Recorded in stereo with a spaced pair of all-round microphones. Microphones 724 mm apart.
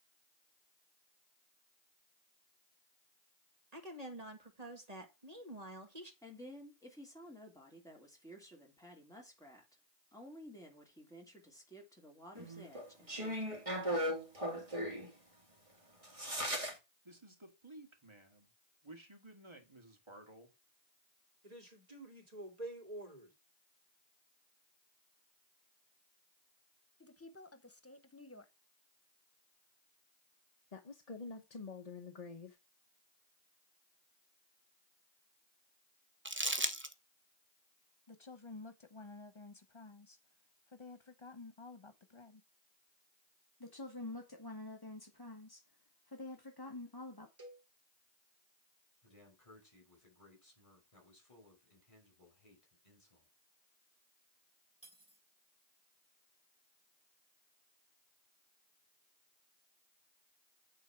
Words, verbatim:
Agamemnon proposed that, meanwhile, he sh- And then, if he saw nobody that was fiercer than Paddy Muskrat, only then would he venture to skip to the water's edge. And Chewing Apple, part thirty. This is the fleet, ma'am. Wish you good night, Missus Bartle. It is your duty to obey orders. To the people of the state of New York. That was good enough to molder in the grave. The children looked at one another in surprise, for they had forgotten all about the bread. The children looked at one another in surprise, for they had forgotten all about... Madame curtsied with a great smirk that was full of intangible hate and insult.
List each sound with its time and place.
3.7 s a woman speaking: 70° right (ahead or behind), 2 m
6.2 s a woman speaking: 5° left (ahead or behind), 3 m
12.3 s chewing: 50° right (ahead or behind), 2.5 m
17.1 s a man speaking: 45° right (ahead or behind), 2 m
21.4 s a man speaking: 70° right (ahead or behind), 2.5 m
27.0 s a woman speaking: 20° left (ahead or behind), 1.0 m
30.7 s a woman speaking: 60° left (ahead or behind), 1.0 m
36.2 s crumpling: 20° right (ahead or behind), 0.8 m
38.1 s a woman speaking: 45° left (ahead or behind), 0.9 m
43.6 s a woman speaking: 35° left (ahead or behind), 1.6 m
47.4 s a cowbell: 20° right (ahead or behind), 2.5 m
49.0 s a man speaking: 55° left (ahead or behind), 5.5 m
54.8 s cutlery clinking: 10° left (ahead or behind), 2.5 m